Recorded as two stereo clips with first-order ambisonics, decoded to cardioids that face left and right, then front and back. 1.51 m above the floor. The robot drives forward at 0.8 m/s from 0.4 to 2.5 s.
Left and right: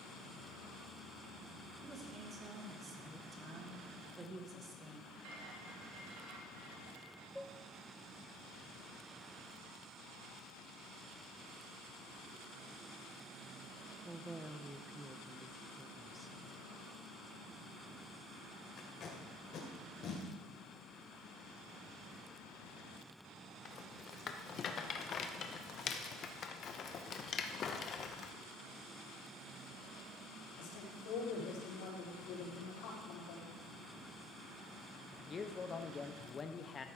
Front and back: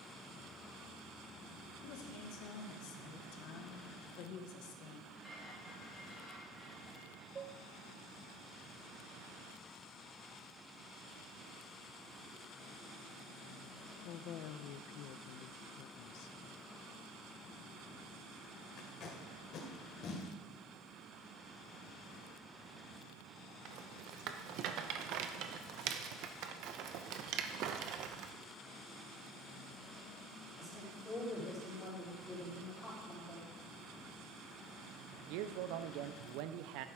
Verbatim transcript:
He was handsome and spent time, but he was a saint. Although I only appeared to live purpose. Years rolled on again. Wendy had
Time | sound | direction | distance
1.8 | a woman speaking | 15° right | 2 m
5.1 | a rattle | 85° right | 3 m
7.3 | dishes clattering | 175° left | 0.6 m
14.0 | a woman speaking | 10° right | 0.7 m
18.8 | tape being pulled | 40° left | 2 m
23.6 | a rattle | 145° left | 0.8 m
30.6 | a woman speaking | 85° left | 4 m
35.3 | a man speaking | 160° left | 0.7 m